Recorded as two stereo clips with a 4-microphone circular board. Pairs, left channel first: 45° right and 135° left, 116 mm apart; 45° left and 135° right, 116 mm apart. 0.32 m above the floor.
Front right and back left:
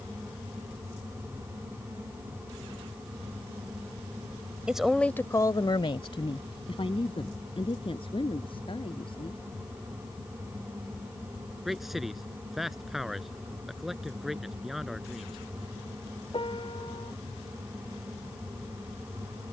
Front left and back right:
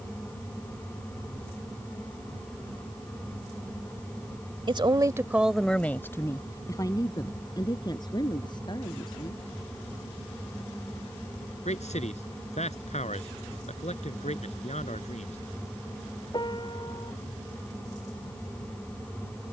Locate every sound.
4.7 s a woman speaking: 145° right; by 9.4 s 5° right
11.7 s a man speaking: 45° left
16.3 s a piano: 5° right